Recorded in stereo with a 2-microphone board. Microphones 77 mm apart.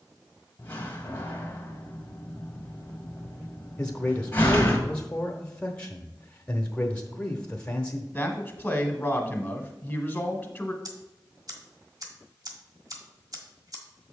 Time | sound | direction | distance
0.6 | a door slam | 25° left (ahead or behind) | 1.7 m
3.8 | a man speaking | 15° left (ahead or behind) | 0.9 m
8.1 | a man speaking | 15° left (ahead or behind) | 0.9 m
10.8 | ticking | 55° right (ahead or behind) | 1.5 m